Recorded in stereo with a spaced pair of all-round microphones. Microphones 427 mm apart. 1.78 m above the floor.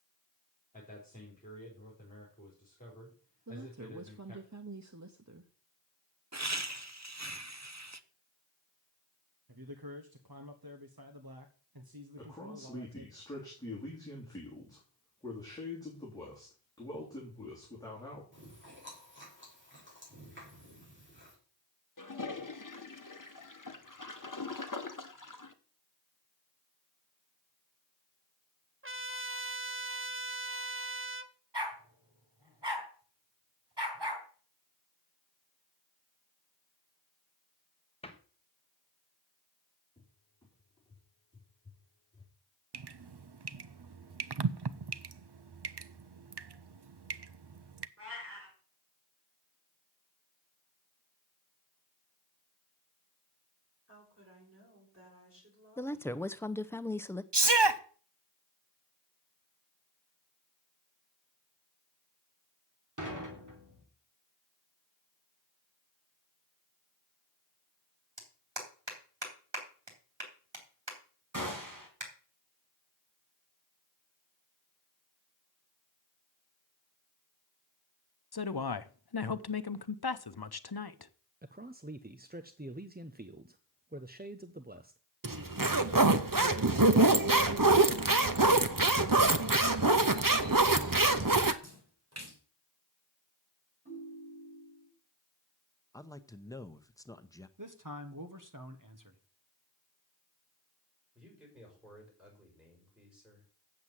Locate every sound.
0.7 s a man speaking: 20° left (ahead or behind), 4.5 m
3.5 s a woman speaking: 40° right (ahead or behind), 0.8 m
6.3 s laughter: 40° right (ahead or behind), 0.9 m
9.5 s a man speaking: 55° right (ahead or behind), 1.1 m
12.2 s a man speaking: 10° left (ahead or behind), 3.5 m
18.3 s chewing: 25° right (ahead or behind), 6 m
22.0 s a toilet flushing: 45° left (ahead or behind), 1.1 m
28.8 s a trumpet: 30° right (ahead or behind), 0.9 m
31.5 s a dog barking: 70° right (ahead or behind), 3.5 m
38.0 s a cupboard door: 15° left (ahead or behind), 1.5 m
40.0 s a cupboard door: 10° left (ahead or behind), 4 m
42.7 s dripping: 65° right (ahead or behind), 0.5 m
48.0 s a cat meowing: 30° right (ahead or behind), 6 m
53.9 s a woman speaking: 30° right (ahead or behind), 7.5 m
55.8 s a woman speaking: 5° left (ahead or behind), 0.6 m
57.3 s a shout: 70° right (ahead or behind), 1.1 m
63.0 s dishes clattering: 45° right (ahead or behind), 3.5 m
68.2 s a clap: 75° right (ahead or behind), 3 m
71.3 s a gunshot: 45° right (ahead or behind), 3 m
78.3 s a woman speaking: 60° left (ahead or behind), 0.7 m
81.4 s a man speaking: 20° right (ahead or behind), 0.6 m
85.2 s a zipper: 50° right (ahead or behind), 0.8 m
91.6 s a splash: 35° right (ahead or behind), 3 m
93.8 s a ringtone: 25° right (ahead or behind), 7.5 m
95.9 s a man speaking: 10° left (ahead or behind), 0.8 m
97.6 s a man speaking: 45° right (ahead or behind), 1.4 m
101.2 s a man speaking: 5° right (ahead or behind), 5.5 m